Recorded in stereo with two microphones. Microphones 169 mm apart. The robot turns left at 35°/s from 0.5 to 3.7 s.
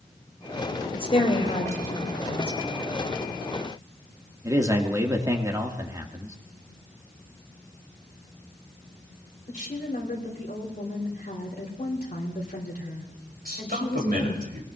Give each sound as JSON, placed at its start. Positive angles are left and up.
{"t": 0.9, "sound": "a woman speaking", "azimuth_deg": 150, "distance_m": 2.5}
{"t": 4.4, "sound": "a man speaking", "side_deg": -20, "distance_m": 1.5}
{"t": 9.5, "sound": "a woman speaking", "side_deg": 50, "distance_m": 3.0}
{"t": 13.4, "sound": "a man speaking", "side_deg": -65, "distance_m": 3.0}